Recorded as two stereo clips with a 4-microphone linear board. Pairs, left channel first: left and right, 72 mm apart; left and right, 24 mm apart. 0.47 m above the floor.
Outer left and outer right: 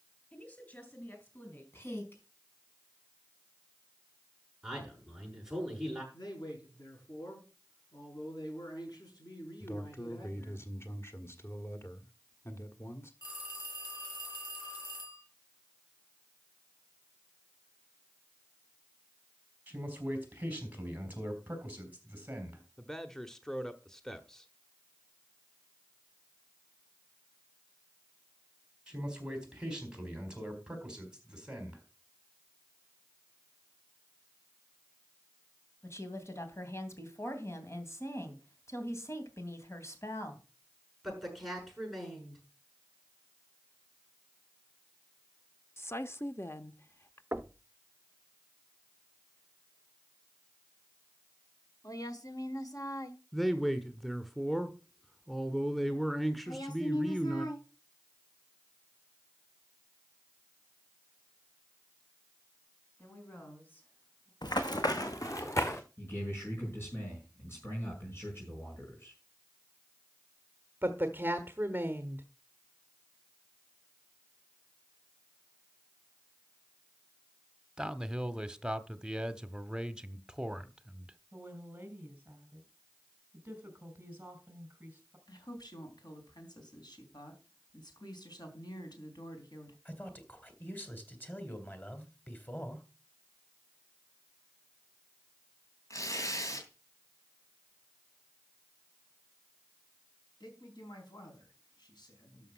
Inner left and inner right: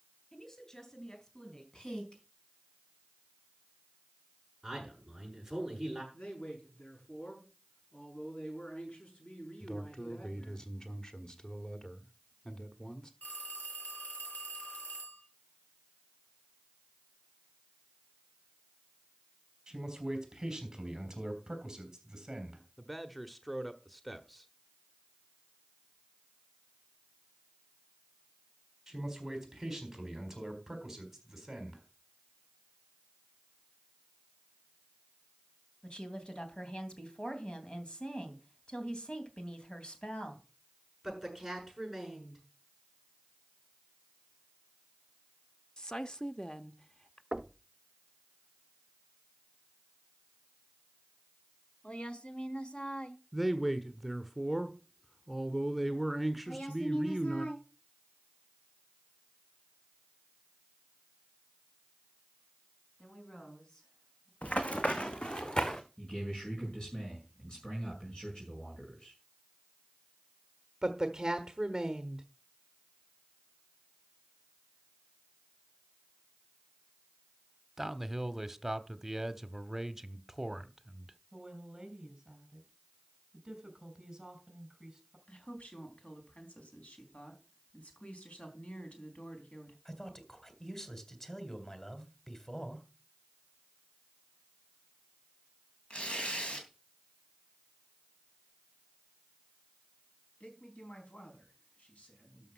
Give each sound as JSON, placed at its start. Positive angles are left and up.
{"t": 0.3, "sound": "a woman speaking", "side_deg": 20, "distance_m": 3.0}
{"t": 1.7, "sound": "a woman speaking", "side_deg": 30, "distance_m": 5.0}
{"t": 4.6, "sound": "a man speaking", "side_deg": -5, "distance_m": 6.0}
{"t": 6.1, "sound": "a man speaking", "side_deg": 70, "distance_m": 6.5}
{"t": 9.6, "sound": "a man speaking", "side_deg": 35, "distance_m": 1.6}
{"t": 13.2, "sound": "a phone ringing", "side_deg": 80, "distance_m": 4.5}
{"t": 19.7, "sound": "a man speaking", "side_deg": -25, "distance_m": 4.0}
{"t": 22.8, "sound": "a man speaking", "side_deg": 5, "distance_m": 1.0}
{"t": 28.9, "sound": "a man speaking", "side_deg": -10, "distance_m": 4.0}
{"t": 35.8, "sound": "a woman speaking", "side_deg": 40, "distance_m": 2.5}
{"t": 41.0, "sound": "a woman speaking", "side_deg": 0, "distance_m": 6.5}
{"t": 45.8, "sound": "a woman speaking", "side_deg": 35, "distance_m": 0.8}
{"t": 47.3, "sound": "knocking", "side_deg": -30, "distance_m": 0.7}
{"t": 51.8, "sound": "a woman speaking", "side_deg": 55, "distance_m": 1.4}
{"t": 53.3, "sound": "a man speaking", "side_deg": 0, "distance_m": 1.4}
{"t": 56.5, "sound": "a woman speaking", "side_deg": 75, "distance_m": 5.5}
{"t": 63.0, "sound": "a woman speaking", "side_deg": 25, "distance_m": 4.5}
{"t": 64.4, "sound": "running footsteps", "side_deg": 75, "distance_m": 1.5}
{"t": 66.0, "sound": "a man speaking", "side_deg": 30, "distance_m": 5.5}
{"t": 70.8, "sound": "a woman speaking", "side_deg": -30, "distance_m": 1.1}
{"t": 77.8, "sound": "a man speaking", "side_deg": -10, "distance_m": 0.9}
{"t": 81.3, "sound": "a woman speaking", "side_deg": -25, "distance_m": 3.5}
{"t": 85.3, "sound": "a woman speaking", "side_deg": 75, "distance_m": 3.5}
{"t": 89.8, "sound": "a man speaking", "side_deg": 25, "distance_m": 2.0}
{"t": 95.9, "sound": "tearing paper", "side_deg": 50, "distance_m": 3.0}
{"t": 100.4, "sound": "a man speaking", "side_deg": 75, "distance_m": 5.0}